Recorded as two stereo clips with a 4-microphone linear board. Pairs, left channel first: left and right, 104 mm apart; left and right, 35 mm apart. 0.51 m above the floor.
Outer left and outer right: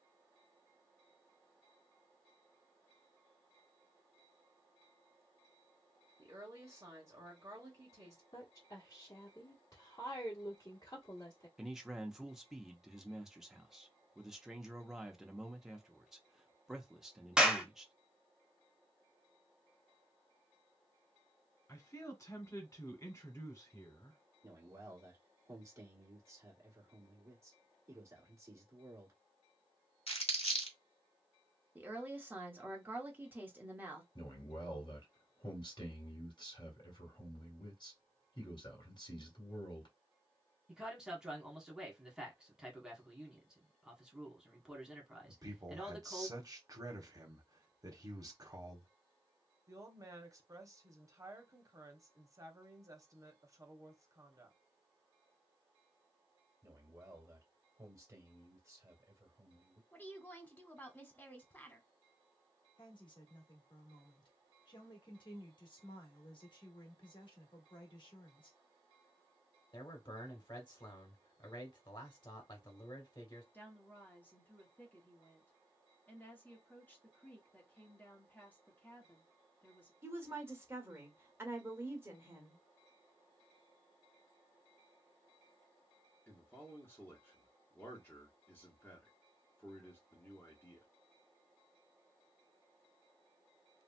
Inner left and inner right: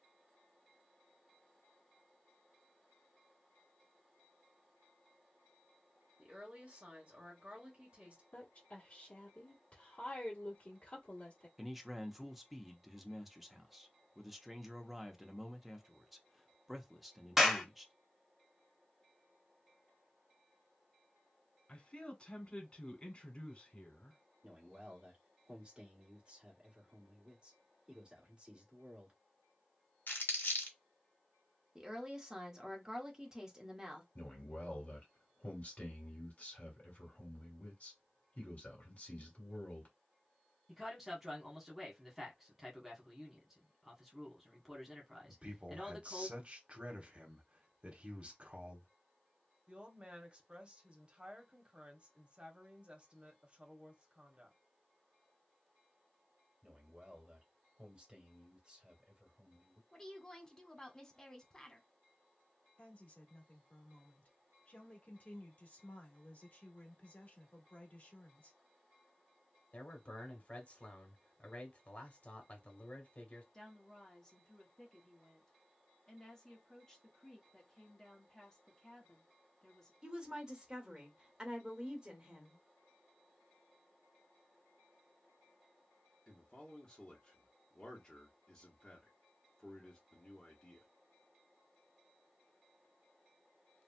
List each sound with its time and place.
6.2 s a woman speaking: 30° right (ahead or behind), 1.4 m
8.3 s a woman speaking: 40° left (ahead or behind), 1.1 m
11.6 s a man speaking: 5° right (ahead or behind), 0.6 m
17.4 s a clap: 5° right (ahead or behind), 0.8 m
21.7 s a man speaking: 35° left (ahead or behind), 1.5 m
24.4 s a man speaking: 30° right (ahead or behind), 1.5 m
30.1 s crumpling: 75° left (ahead or behind), 1.1 m
31.8 s a woman speaking: 20° right (ahead or behind), 1.0 m
34.1 s a man speaking: 50° left (ahead or behind), 1.7 m
40.7 s a man speaking: 5° right (ahead or behind), 1.2 m
45.3 s a man speaking: 35° right (ahead or behind), 1.0 m
49.7 s a woman speaking: 35° right (ahead or behind), 0.9 m
56.6 s a man speaking: 30° right (ahead or behind), 1.7 m
59.9 s a woman speaking: 20° left (ahead or behind), 1.0 m
62.8 s a woman speaking: 50° left (ahead or behind), 1.2 m
69.7 s a man speaking: 45° left (ahead or behind), 1.3 m
73.5 s a woman speaking: 15° left (ahead or behind), 1.1 m
80.0 s a woman speaking: 25° right (ahead or behind), 1.4 m
86.3 s a man speaking: 20° left (ahead or behind), 1.1 m